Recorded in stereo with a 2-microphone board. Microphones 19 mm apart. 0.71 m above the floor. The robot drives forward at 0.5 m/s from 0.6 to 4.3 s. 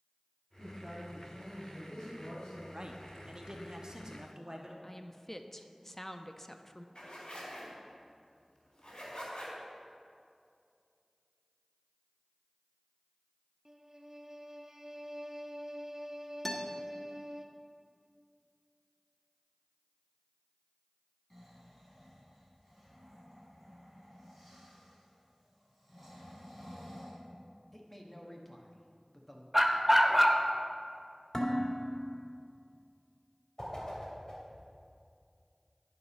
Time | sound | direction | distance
0.6 | a man speaking | 60° left (ahead or behind) | 4 m
2.7 | a man speaking | 45° right (ahead or behind) | 0.8 m
4.8 | a woman speaking | 20° left (ahead or behind) | 0.5 m
7.0 | a zipper | 65° left (ahead or behind) | 3.5 m
13.7 | a violin | 30° right (ahead or behind) | 0.7 m
16.4 | a guitar | 15° left (ahead or behind) | 1.0 m
21.3 | snoring | 5° left (ahead or behind) | 4 m
27.7 | a man speaking | 15° left (ahead or behind) | 1.2 m
29.5 | a dog barking | 15° right (ahead or behind) | 0.8 m
31.3 | dishes clattering | 45° left (ahead or behind) | 1.6 m
33.6 | a whoosh | 40° left (ahead or behind) | 3 m